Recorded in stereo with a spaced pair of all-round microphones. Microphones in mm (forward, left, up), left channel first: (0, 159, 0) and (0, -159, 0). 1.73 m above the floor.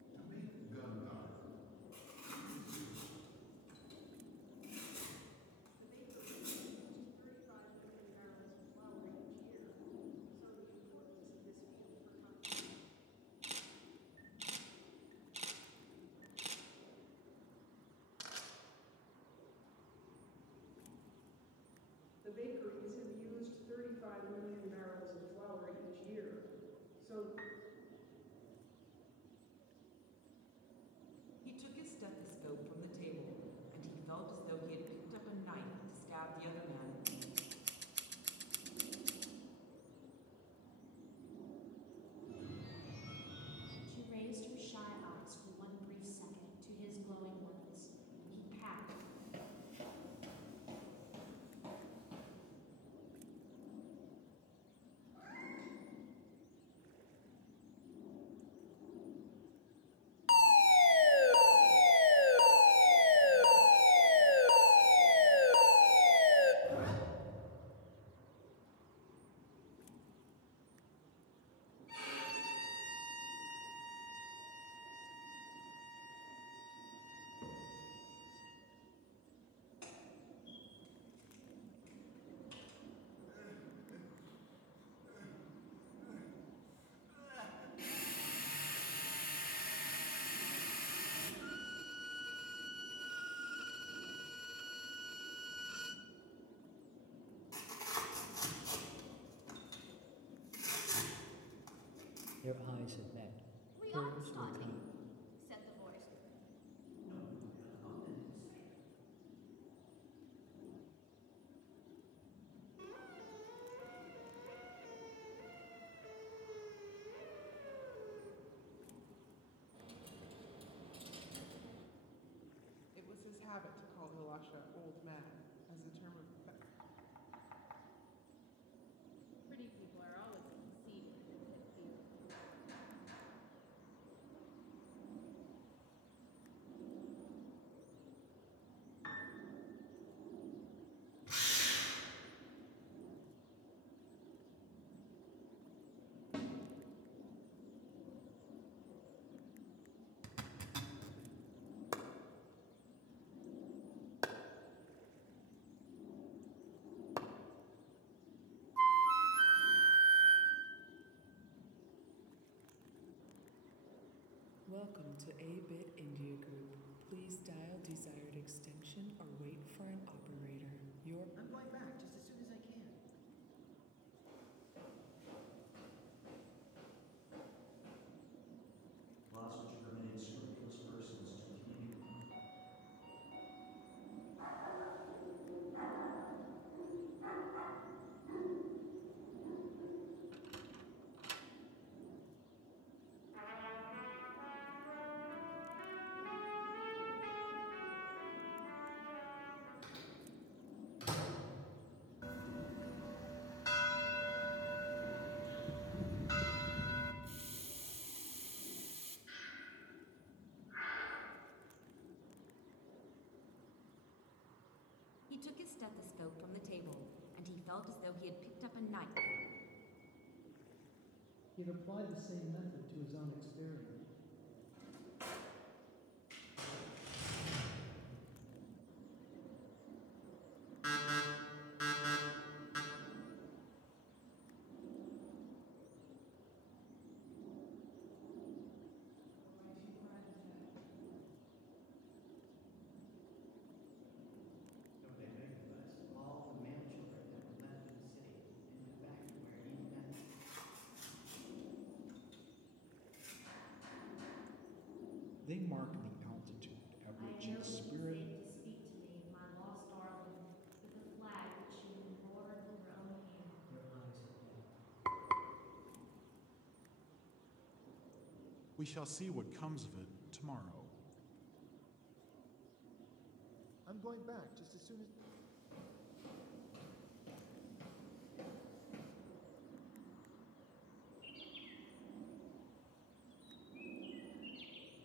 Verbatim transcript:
Também cantar. The bakeries have used thirty-five million barrels of flour each year. So he took his stethoscope from the table, and he felt as though he had picked up a knife to stab the other man. She raised her shy eyes for one brief second to his glowing ones. He packed. Their eyes had met. We are starting, said the voice. It was his habit to call Elisha old man as a term of affection. Pretty people are always conceited. Welcome to A-Bit India Group. Please dial desired extension or wait for an operator. Your I'm going back just as soon as I can. Laws which permitted scrupulous persons to communicate. He took his stethoscope from the table, and he felt as though he had picked up a knife. He had applied the same method to his own experiment. They mark the altitude at which its spirit. I know to speak to me, my lost darling, with the flag which you embroidered with your own hand. Your eyes are dead. We shall see what comes of it tomorrow. I'm going back just as soon as.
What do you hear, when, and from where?
0.1 s a man speaking: 65° left (ahead or behind), 1.8 m; by 2.9 s 80° left, 5 m
1.9 s tearing paper: 60° left (ahead or behind), 2.5 m
5.8 s a woman speaking: 80° left, 2.5 m
12.4 s a camera shutter: 20° right (ahead or behind), 0.8 m
18.2 s crushing: 50° right (ahead or behind), 1.5 m
22.2 s a woman speaking: centre (ahead or behind), 5 m
27.4 s a piano: 10° left (ahead or behind), 1.3 m
31.4 s a woman speaking: 65° left (ahead or behind), 1.8 m
37.0 s scissors: 35° right (ahead or behind), 0.5 m
42.2 s a phone ringing: 60° left (ahead or behind), 3 m
43.9 s a woman speaking: 60° left (ahead or behind), 2.5 m
48.9 s footsteps: 30° right (ahead or behind), 1.9 m; by 52.5 s 5° right (ahead or behind), 4 m
55.1 s a cat meowing: 5° left (ahead or behind), 3 m
60.3 s a fire alarm: 45° left (ahead or behind), 0.5 m
66.6 s a zipper: 5° left (ahead or behind), 2.5 m
71.9 s a violin: 90° left, 3.5 m
77.4 s a crack: 60° left (ahead or behind), 2 m
83.3 s crying: 10° right (ahead or behind), 2 m
87.8 s a drill: 30° left (ahead or behind), 1.1 m
91.4 s a violin: centre (ahead or behind), 0.6 m
97.5 s tearing paper: 10° left (ahead or behind), 1.3 m
102.4 s a man speaking: 25° right (ahead or behind), 0.5 m
103.8 s a woman speaking: 80° left, 1.4 m
107.0 s a man speaking: 65° left (ahead or behind), 3.5 m
112.8 s a squeak: 40° right (ahead or behind), 1.4 m
119.7 s a dropped coin: 15° right (ahead or behind), 1.0 m
123.0 s a woman speaking: 20° left (ahead or behind), 1.0 m
126.6 s knocking: 65° left (ahead or behind), 1.3 m
129.5 s a woman speaking: 45° left (ahead or behind), 0.5 m
132.3 s a gunshot: 30° left (ahead or behind), 2 m
139.0 s a piano: 55° left (ahead or behind), 2.5 m
141.3 s a drill: 65° left (ahead or behind), 5 m
146.3 s a snare drum: 5° left (ahead or behind), 2 m
150.2 s a zipper: 65° right (ahead or behind), 0.8 m
151.9 s chopping: 10° right (ahead or behind), 0.6 m
158.8 s a flute: 85° right, 0.5 m
164.7 s a woman speaking: 25° right (ahead or behind), 0.8 m
171.4 s a man speaking: 40° left (ahead or behind), 1.4 m
174.2 s footsteps: 20° left (ahead or behind), 5 m; by 178.0 s 55° left (ahead or behind), 7 m
179.3 s a man speaking: 65° left (ahead or behind), 4.5 m
182.0 s a chime: 80° left, 4.5 m
184.4 s a dog barking: 65° left (ahead or behind), 3 m
190.3 s a sliding door: 55° right (ahead or behind), 0.5 m
193.3 s a trumpet: 30° left (ahead or behind), 4 m
199.8 s a microwave: 15° left (ahead or behind), 4.5 m
202.2 s a bell: 10° left (ahead or behind), 0.9 m
207.2 s a running tap: 20° right (ahead or behind), 0.7 m
209.3 s breathing: 45° left (ahead or behind), 1.3 m
215.3 s a woman speaking: 60° left (ahead or behind), 0.7 m
219.2 s a piano: 10° right (ahead or behind), 1.5 m
221.6 s a man speaking: 15° left (ahead or behind), 1.1 m
224.7 s a drawer: 5° right (ahead or behind), 1.6 m
226.3 s crumpling: 80° left, 3.5 m
230.8 s an alarm: 45° left (ahead or behind), 2.5 m
239.4 s a woman speaking: 65° left (ahead or behind), 3 m
240.8 s a snare drum: 10° left (ahead or behind), 1.1 m
245.0 s a man speaking: 55° left (ahead or behind), 2.5 m
250.1 s tearing paper: 35° left (ahead or behind), 2 m
253.4 s a gunshot: 50° left (ahead or behind), 4 m
255.4 s a man speaking: 25° right (ahead or behind), 1.0 m
257.2 s a woman speaking: 50° left (ahead or behind), 3 m
263.7 s a man speaking: 75° left (ahead or behind), 1.6 m
265.1 s frying: 75° right (ahead or behind), 0.5 m
268.8 s a man speaking: centre (ahead or behind), 0.5 m
273.9 s a man speaking: 15° right (ahead or behind), 0.6 m
275.2 s footsteps: 60° left (ahead or behind), 4.5 m; by 279.1 s centre (ahead or behind), 1.8 m
281.2 s a bird: 65° left (ahead or behind), 1.9 m